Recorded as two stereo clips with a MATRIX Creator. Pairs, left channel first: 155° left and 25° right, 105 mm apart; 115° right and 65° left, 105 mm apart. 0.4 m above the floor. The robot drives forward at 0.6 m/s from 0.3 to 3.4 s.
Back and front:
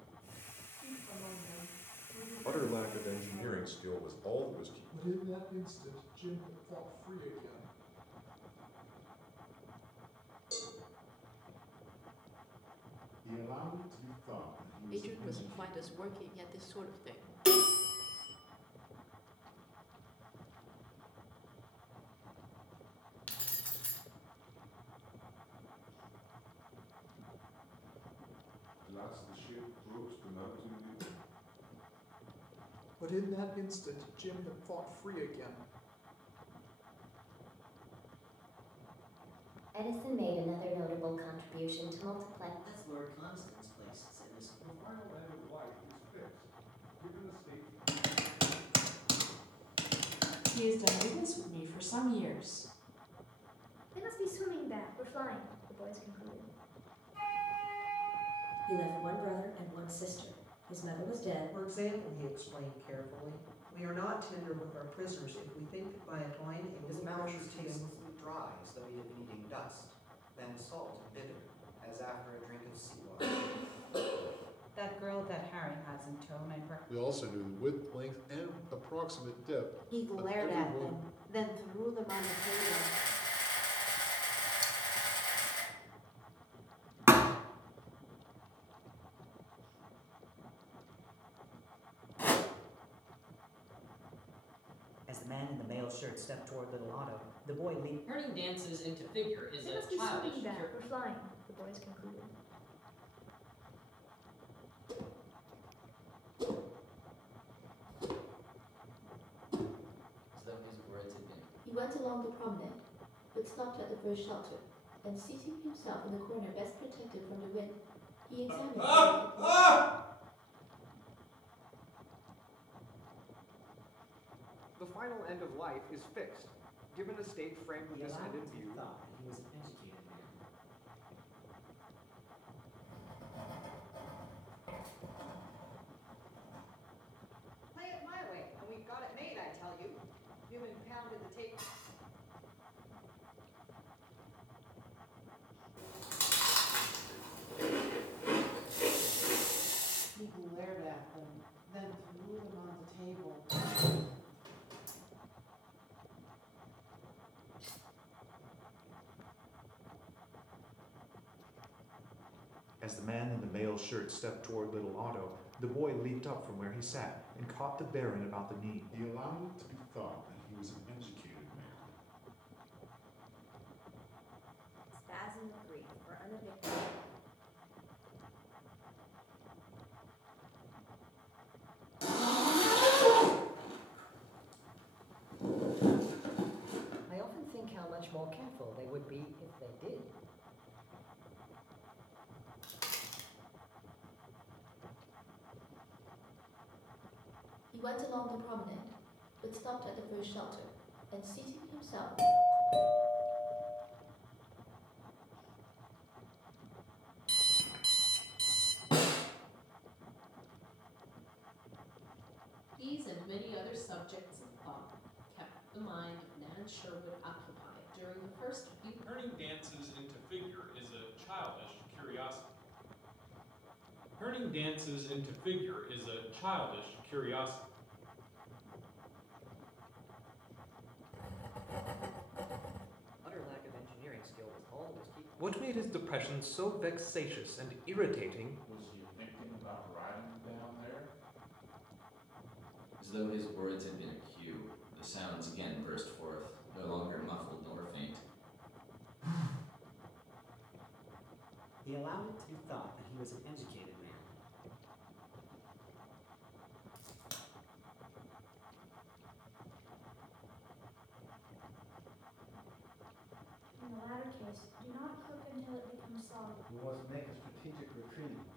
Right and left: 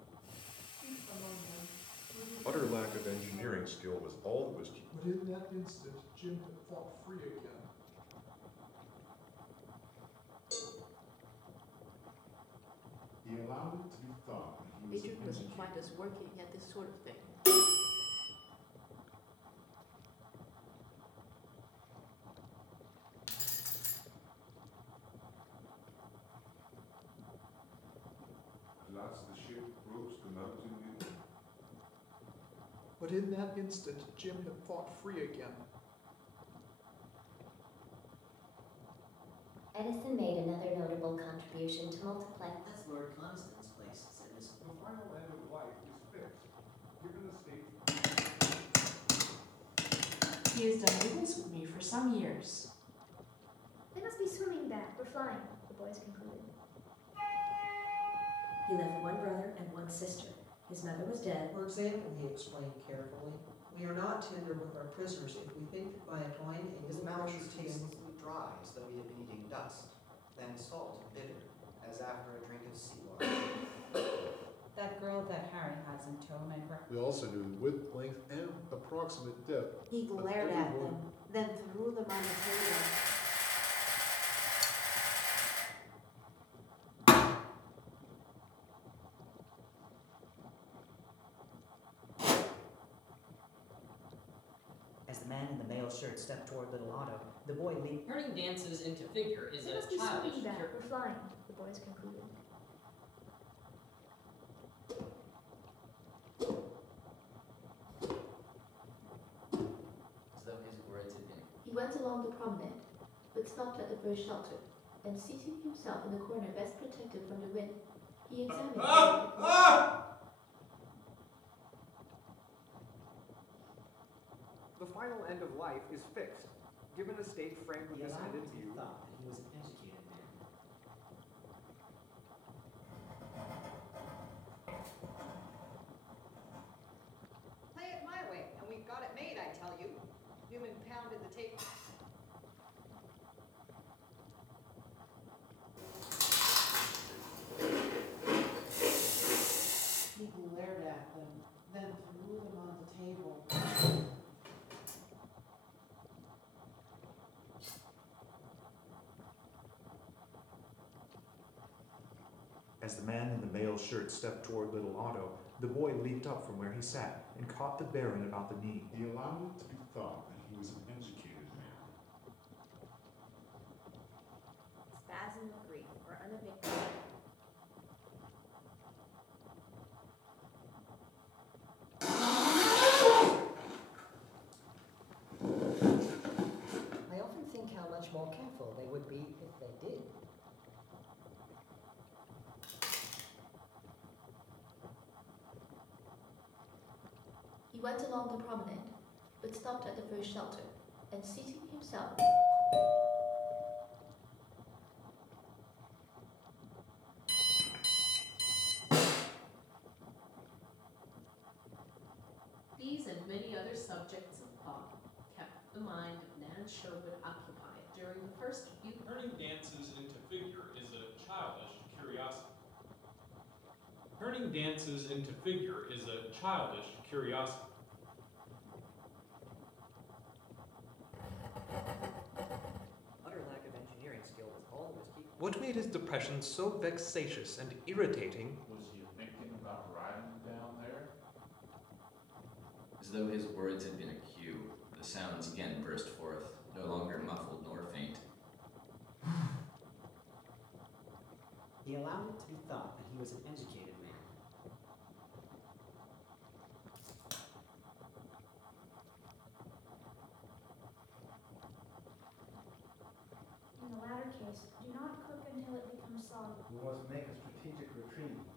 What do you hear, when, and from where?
0.8 s a woman speaking: 40° left, 4 m; by 3.5 s 60° left, 3 m
2.5 s a man speaking: 165° left, 0.8 m; by 4.8 s 175° left, 1.1 m
4.9 s a woman speaking: 50° right, 2.5 m
10.5 s a cowbell: 165° right, 2 m
13.2 s a man speaking: 65° right, 2.5 m
14.9 s a woman speaking: 110° right, 0.8 m
17.4 s a bell: 95° right, 1.2 m
23.3 s keys jangling: 140° right, 0.9 m
28.8 s a man speaking: 175° right, 2.5 m
31.0 s a drawer: 150° right, 2.5 m
33.0 s a woman speaking: 135° left, 0.9 m
39.7 s a woman speaking: 30° left, 1.9 m
42.6 s a man speaking: 160° right, 4.5 m
44.6 s a man speaking: 170° left, 3.5 m
47.9 s typing on a keyboard: 55° right, 0.6 m
50.5 s a woman speaking: 145° left, 2.5 m
54.0 s a woman speaking: 150° right, 1.3 m
57.1 s a flute: 115° right, 3.5 m
58.7 s a woman speaking: 140° left, 3.5 m
61.5 s a woman speaking: 95° left, 3.5 m
66.9 s a man speaking: 135° right, 2 m
73.2 s a cough: 175° left, 1.2 m
74.8 s a woman speaking: 80° left, 1.4 m
76.9 s a man speaking: 115° right, 0.9 m
79.9 s a woman speaking: 95° left, 1.0 m
82.1 s a camera shutter: 120° left, 2.5 m
84.6 s cutlery clinking: 15° right, 0.7 m
87.1 s a thud: 85° right, 0.8 m
92.2 s a whoosh: 85° left, 0.7 m
95.1 s a man speaking: 75° right, 1.2 m
98.1 s a man speaking: 125° right, 2.5 m
99.7 s a woman speaking: 135° right, 1.1 m
104.9 s a whoosh: 20° left, 1.1 m
110.3 s a man speaking: 15° left, 1.7 m
111.7 s a woman speaking: 175° left, 4 m
118.5 s a scream: 145° left, 3.5 m
124.8 s a man speaking: 135° right, 0.8 m
127.9 s a man speaking: 105° left, 2.5 m
132.8 s writing: 125° left, 2.5 m
137.8 s a woman speaking: 150° left, 1.4 m
141.6 s dishes clattering: 150° right, 4 m
145.8 s chewing: 100° left, 1.2 m
148.7 s a running tap: 125° left, 1.4 m
150.2 s a woman speaking: 35° left, 1.9 m
153.5 s dripping: straight ahead, 1.8 m
157.6 s cutlery clinking: 75° left, 1.6 m
162.8 s a man speaking: 85° right, 1.0 m
168.9 s a man speaking: 100° right, 1.5 m
174.9 s a woman speaking: 135° left, 1.0 m
176.6 s a gunshot: 130° left, 3.5 m
182.0 s a zipper: 150° left, 1.5 m
187.1 s a man speaking: 40° left, 1.0 m
192.3 s a crack: 165° right, 1.1 m
197.7 s a woman speaking: 165° left, 1.7 m
202.2 s a doorbell: 80° right, 1.8 m
207.3 s an alarm clock: 65° right, 1.1 m
208.9 s a snare drum: 120° left, 1.8 m
212.8 s a woman speaking: 165° right, 3 m
219.1 s a man speaking: 60° left, 2.5 m
224.2 s a man speaking: 20° left, 1.3 m
231.1 s writing: 160° right, 0.5 m
233.2 s a man speaking: 80° right, 1.0 m
235.4 s a man speaking: 5° right, 0.8 m
238.7 s a man speaking: 165° right, 4 m
243.0 s a man speaking: 160° left, 2.5 m
249.2 s a phone buzzing: 75° right, 3 m
251.8 s a man speaking: 145° right, 1.4 m
256.9 s a crack: 110° left, 1.3 m
263.8 s a woman speaking: 60° right, 2.5 m
266.7 s a man speaking: 125° left, 1.8 m